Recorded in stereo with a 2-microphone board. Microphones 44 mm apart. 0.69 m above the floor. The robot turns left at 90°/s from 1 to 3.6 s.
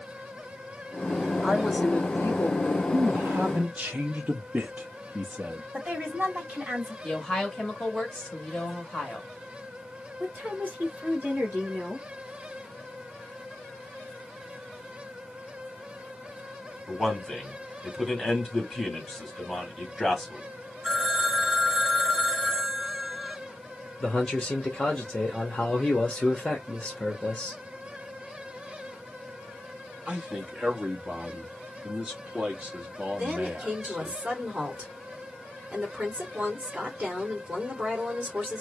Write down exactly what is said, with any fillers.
I was in an evil mood. You haven't changed a bit, he said. But there is none that can answer. The Ohio Chemical Works, Toledo, Ohio. What time was he through dinner, do you know? For one thing, they put an end to the peonage system on Yggdrasil. The hunter seemed to cogitate on how he was to effect this purpose. I think everybody in this place has gone mad. Then it came to a sudden halt, and the Prince at once got down and flung the bridle on his horse's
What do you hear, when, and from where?
1.4 s a woman speaking: 170° right, 2.5 m; by 2.8 s 65° left, 2.5 m
2.9 s a man speaking: 70° right, 0.6 m; by 5.6 s 130° right, 0.6 m
5.7 s a woman speaking: 35° right (ahead or behind), 2 m
7.0 s a woman speaking: 15° left (ahead or behind), 1.6 m
10.2 s a woman speaking: 40° right (ahead or behind), 2.5 m
16.9 s a man speaking: centre (ahead or behind), 1.9 m
20.8 s a phone ringing: 15° right (ahead or behind), 2.5 m
24.0 s a man speaking: 15° left (ahead or behind), 1.1 m
30.1 s a man speaking: 25° right (ahead or behind), 1.2 m
33.1 s a woman speaking: 30° right (ahead or behind), 2 m